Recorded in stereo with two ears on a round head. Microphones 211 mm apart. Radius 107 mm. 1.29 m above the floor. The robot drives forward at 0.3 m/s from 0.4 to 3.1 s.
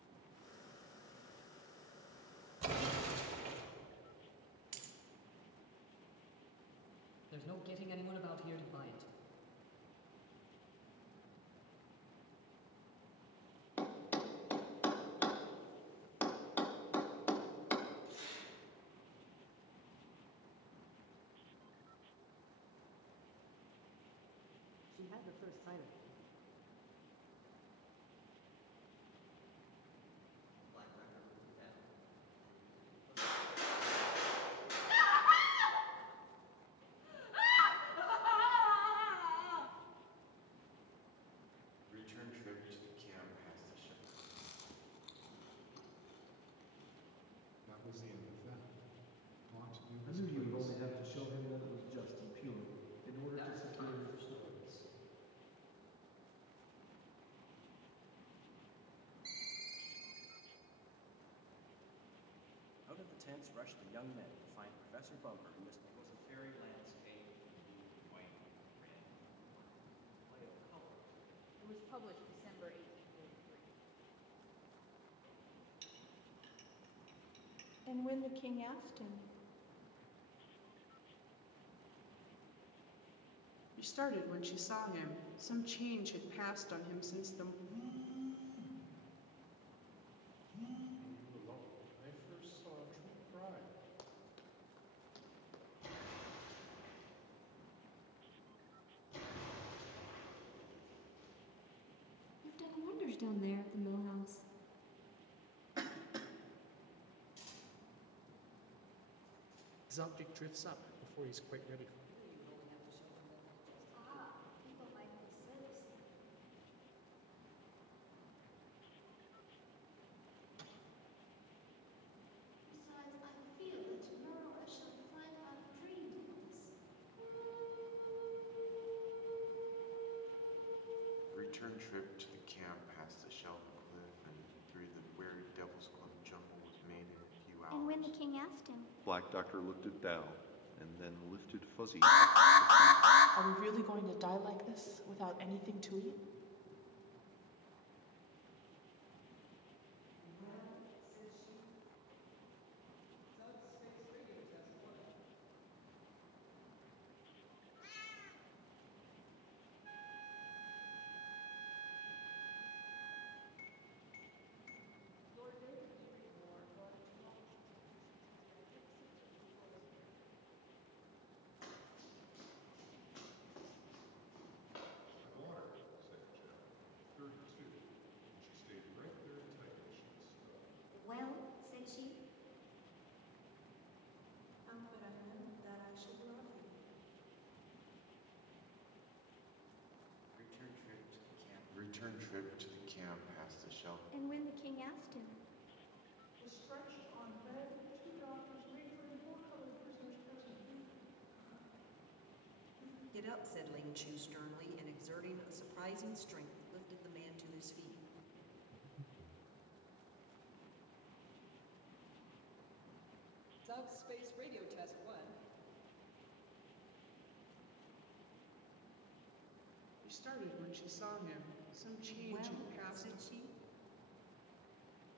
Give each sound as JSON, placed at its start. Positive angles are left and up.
{"t": 2.6, "sound": "an explosion", "side_deg": -30, "distance_m": 5.0}
{"t": 4.7, "sound": "a dropped coin", "side_deg": -55, "distance_m": 1.8}
{"t": 7.3, "sound": "a man speaking", "side_deg": 55, "distance_m": 1.2}
{"t": 13.8, "sound": "a thud", "side_deg": 10, "distance_m": 0.7}
{"t": 18.1, "sound": "tearing paper", "side_deg": 30, "distance_m": 5.0}
{"t": 24.9, "sound": "a man speaking", "side_deg": -65, "distance_m": 0.6}
{"t": 30.7, "sound": "a man speaking", "side_deg": 60, "distance_m": 5.0}
{"t": 33.2, "sound": "a gunshot", "side_deg": 45, "distance_m": 6.5}
{"t": 34.9, "sound": "a scream", "side_deg": 65, "distance_m": 0.6}
{"t": 41.9, "sound": "a man speaking", "side_deg": 0, "distance_m": 4.0}
{"t": 44.0, "sound": "chewing", "side_deg": 45, "distance_m": 1.8}
{"t": 47.7, "sound": "a man speaking", "side_deg": -35, "distance_m": 2.0}
{"t": 50.0, "sound": "a man speaking", "side_deg": 60, "distance_m": 1.6}
{"t": 53.4, "sound": "a man speaking", "side_deg": 70, "distance_m": 2.5}
{"t": 59.2, "sound": "a ringtone", "side_deg": -20, "distance_m": 3.0}
{"t": 62.9, "sound": "a man speaking", "side_deg": -10, "distance_m": 1.0}
{"t": 65.9, "sound": "a man speaking", "side_deg": 40, "distance_m": 2.5}
{"t": 71.6, "sound": "a woman speaking", "side_deg": 5, "distance_m": 0.9}
{"t": 75.8, "sound": "a clink", "side_deg": -25, "distance_m": 2.0}
{"t": 77.9, "sound": "a woman speaking", "side_deg": 25, "distance_m": 1.0}
{"t": 83.8, "sound": "a woman speaking", "side_deg": 75, "distance_m": 1.1}
{"t": 87.7, "sound": "a phone buzzing", "side_deg": 15, "distance_m": 6.5}
{"t": 91.0, "sound": "a man speaking", "side_deg": 5, "distance_m": 3.0}
{"t": 94.0, "sound": "running footsteps", "side_deg": 40, "distance_m": 1.7}
{"t": 95.8, "sound": "an explosion", "side_deg": 60, "distance_m": 6.0}
{"t": 102.4, "sound": "a woman speaking", "side_deg": 40, "distance_m": 1.1}
{"t": 105.8, "sound": "a cough", "side_deg": -15, "distance_m": 1.0}
{"t": 107.4, "sound": "a camera shutter", "side_deg": 30, "distance_m": 6.5}
{"t": 109.9, "sound": "a man speaking", "side_deg": -50, "distance_m": 0.6}
{"t": 112.0, "sound": "a man speaking", "side_deg": -30, "distance_m": 4.0}
{"t": 113.9, "sound": "a woman speaking", "side_deg": -5, "distance_m": 4.0}
{"t": 120.6, "sound": "a microwave", "side_deg": -40, "distance_m": 4.5}
{"t": 122.7, "sound": "a woman speaking", "side_deg": 85, "distance_m": 4.5}
{"t": 127.2, "sound": "a flute", "side_deg": -20, "distance_m": 2.0}
{"t": 131.3, "sound": "a man speaking", "side_deg": 85, "distance_m": 1.1}
{"t": 137.7, "sound": "a woman speaking", "side_deg": 60, "distance_m": 0.6}
{"t": 139.1, "sound": "a man speaking", "side_deg": 10, "distance_m": 0.6}
{"t": 142.0, "sound": "an alarm", "side_deg": 50, "distance_m": 0.9}
{"t": 143.4, "sound": "a woman speaking", "side_deg": 0, "distance_m": 1.3}
{"t": 150.2, "sound": "a woman speaking", "side_deg": 70, "distance_m": 5.5}
{"t": 153.3, "sound": "a woman speaking", "side_deg": 45, "distance_m": 2.0}
{"t": 157.8, "sound": "a cat meowing", "side_deg": 45, "distance_m": 1.0}
{"t": 159.8, "sound": "a flute", "side_deg": -30, "distance_m": 0.5}
{"t": 163.6, "sound": "a microwave", "side_deg": 65, "distance_m": 0.9}
{"t": 165.3, "sound": "a woman speaking", "side_deg": 15, "distance_m": 2.5}
{"t": 171.6, "sound": "running footsteps", "side_deg": 30, "distance_m": 5.5}
{"t": 175.2, "sound": "a man speaking", "side_deg": -55, "distance_m": 3.0}
{"t": 180.9, "sound": "a woman speaking", "side_deg": 75, "distance_m": 2.5}
{"t": 184.7, "sound": "a woman speaking", "side_deg": -20, "distance_m": 5.5}
{"t": 190.3, "sound": "a man speaking", "side_deg": 10, "distance_m": 3.5}
{"t": 191.7, "sound": "a man speaking", "side_deg": -20, "distance_m": 1.8}
{"t": 194.1, "sound": "a woman speaking", "side_deg": 40, "distance_m": 1.0}
{"t": 196.4, "sound": "a woman speaking", "side_deg": 15, "distance_m": 5.5}
{"t": 200.6, "sound": "laughter", "side_deg": 45, "distance_m": 4.0}
{"t": 203.1, "sound": "a woman speaking", "side_deg": -50, "distance_m": 1.6}
{"t": 208.7, "sound": "breathing", "side_deg": -55, "distance_m": 2.0}
{"t": 213.7, "sound": "a woman speaking", "side_deg": -25, "distance_m": 1.8}
{"t": 220.0, "sound": "a woman speaking", "side_deg": -45, "distance_m": 1.6}
{"t": 222.2, "sound": "a woman speaking", "side_deg": -70, "distance_m": 1.6}